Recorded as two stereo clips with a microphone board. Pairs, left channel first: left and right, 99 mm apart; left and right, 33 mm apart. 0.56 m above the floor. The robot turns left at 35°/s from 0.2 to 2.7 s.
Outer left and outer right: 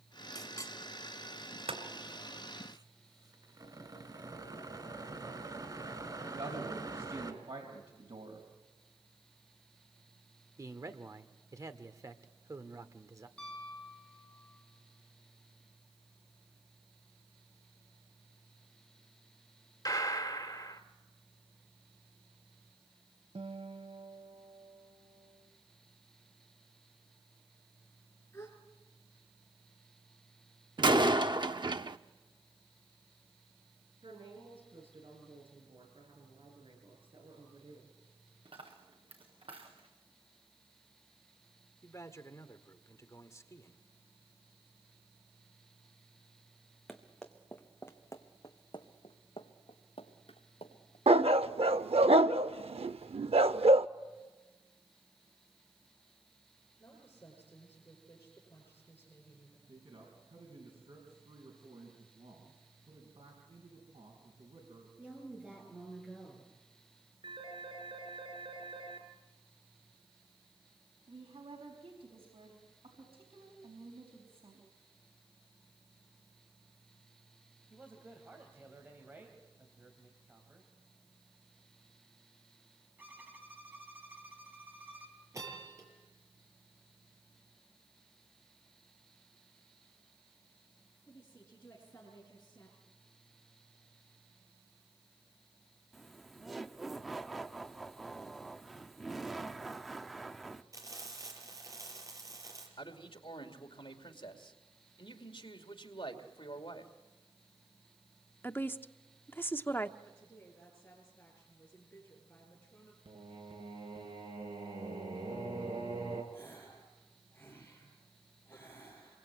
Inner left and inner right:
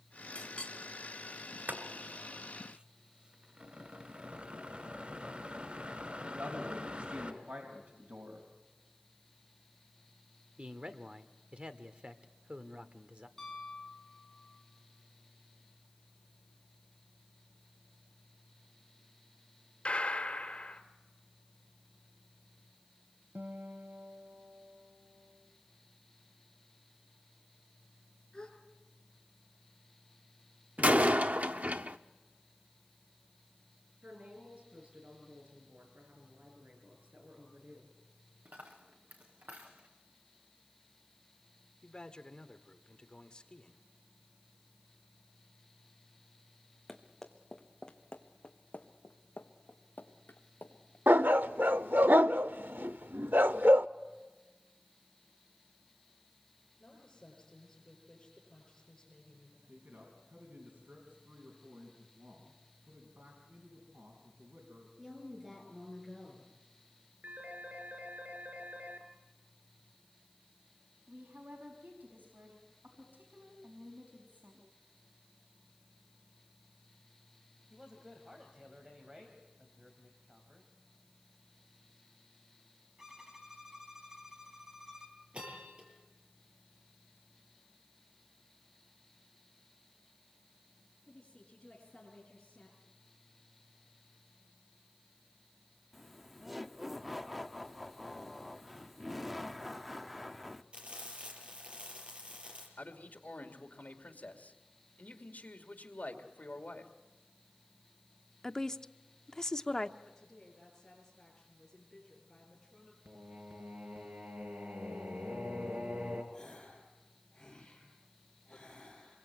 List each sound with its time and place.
0.3 s a clink: 45° left (ahead or behind), 3 m; by 0.7 s 30° left (ahead or behind), 3 m
1.7 s boiling: 80° right, 2 m; by 7.3 s 45° right (ahead or behind), 2 m
6.3 s a man speaking: 75° right (ahead or behind), 3.5 m
10.6 s a man speaking: 35° right (ahead or behind), 1.3 m
13.4 s a piano: 10° left (ahead or behind), 4.5 m
19.9 s a gunshot: 40° left (ahead or behind), 1.7 m
23.4 s a guitar: 70° right (ahead or behind), 1.1 m
28.3 s a gasp: 25° left (ahead or behind), 5 m
30.8 s a door slam: 50° right (ahead or behind), 0.7 m
34.0 s a woman speaking: 65° right (ahead or behind), 7 m
38.5 s a dropped coin: 65° right (ahead or behind), 5 m
41.8 s a man speaking: 30° left (ahead or behind), 1.8 m
46.9 s running footsteps: centre (ahead or behind), 3 m; by 51.0 s 85° left, 4 m
51.1 s a dog barking: 80° right, 0.5 m
56.8 s a woman speaking: 20° left (ahead or behind), 9 m
59.7 s a man speaking: 75° right (ahead or behind), 5 m
65.0 s a woman speaking: 15° right (ahead or behind), 10 m
67.2 s a phone ringing: 60° right (ahead or behind), 5 m
71.1 s a woman speaking: 75° right (ahead or behind), 4.5 m
77.7 s a man speaking: 20° right (ahead or behind), 3 m
83.0 s a violin: 15° right (ahead or behind), 3.5 m
85.3 s a bell: 35° right (ahead or behind), 8 m
91.1 s a woman speaking: 20° left (ahead or behind), 6 m
95.9 s laughter: centre (ahead or behind), 0.8 m
100.7 s frying: 35° right (ahead or behind), 5.5 m
102.8 s a man speaking: 60° left (ahead or behind), 2.5 m
108.4 s a woman speaking: 20° left (ahead or behind), 0.8 m
110.0 s a woman speaking: 10° left (ahead or behind), 9.5 m
113.0 s singing: 90° right, 3 m
116.3 s a gasp: 20° left (ahead or behind), 7 m